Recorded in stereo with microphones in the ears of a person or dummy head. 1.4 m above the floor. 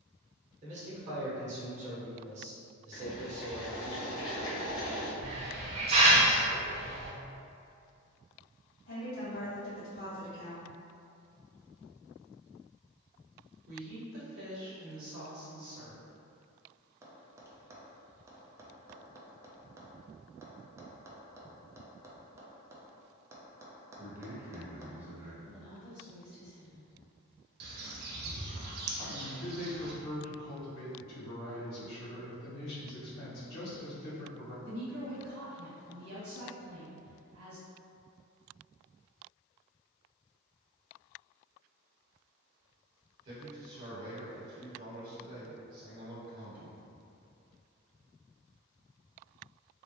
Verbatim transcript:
The mystic fire consumes our weakness, the sacred sword reaches the heart. Henry Dunbar looked at the deposit account. Reheat the fish in the sauce and serve. Her daydreaming today. Always way too soon. Did they prefer to cultivate the two varieties of sugar at the nation's expense, just as different varieties? The Negro had caught him on the outside plane as Deputy Surveyor at three dollars a day, Sangamon County.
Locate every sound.
0.6 s a man speaking: 40° right (ahead or behind), 1.2 m
2.9 s boiling: 25° left (ahead or behind), 0.7 m
5.2 s a hiss: 40° right (ahead or behind), 0.5 m
8.9 s a woman speaking: 60° left (ahead or behind), 1.1 m
13.7 s a woman speaking: 75° right (ahead or behind), 1.2 m
17.0 s tapping: 15° right (ahead or behind), 0.5 m
24.0 s a man speaking: 15° right (ahead or behind), 1.1 m
25.5 s a woman speaking: 10° left (ahead or behind), 0.7 m
27.6 s a bird: 55° right (ahead or behind), 0.6 m
29.0 s a man speaking: 75° left (ahead or behind), 1.5 m
34.6 s a woman speaking: 70° right (ahead or behind), 1.4 m
43.2 s a man speaking: 50° right (ahead or behind), 1.4 m